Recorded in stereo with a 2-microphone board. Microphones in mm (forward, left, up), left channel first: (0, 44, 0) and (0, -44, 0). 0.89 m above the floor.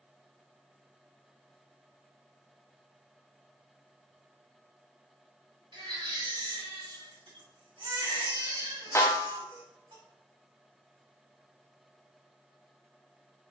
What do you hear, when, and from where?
5.7 s a baby crying: 75° right (ahead or behind), 1.9 m
8.9 s a snare drum: 35° left (ahead or behind), 0.6 m